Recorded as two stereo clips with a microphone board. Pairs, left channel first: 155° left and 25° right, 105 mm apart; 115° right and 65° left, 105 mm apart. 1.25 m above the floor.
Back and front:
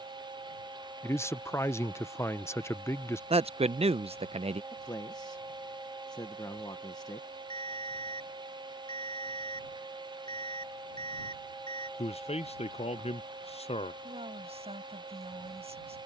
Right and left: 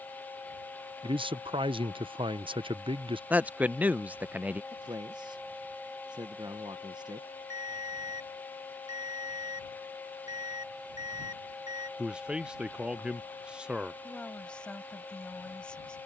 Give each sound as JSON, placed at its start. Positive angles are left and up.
{"t": 1.0, "sound": "a man speaking", "azimuth_deg": 95}
{"t": 3.3, "sound": "a man speaking", "azimuth_deg": -10}
{"t": 4.7, "sound": "a man speaking", "azimuth_deg": 110}
{"t": 7.5, "sound": "a ringtone", "azimuth_deg": 120}
{"t": 12.0, "sound": "a man speaking", "azimuth_deg": 145}
{"t": 14.0, "sound": "a woman speaking", "azimuth_deg": -35}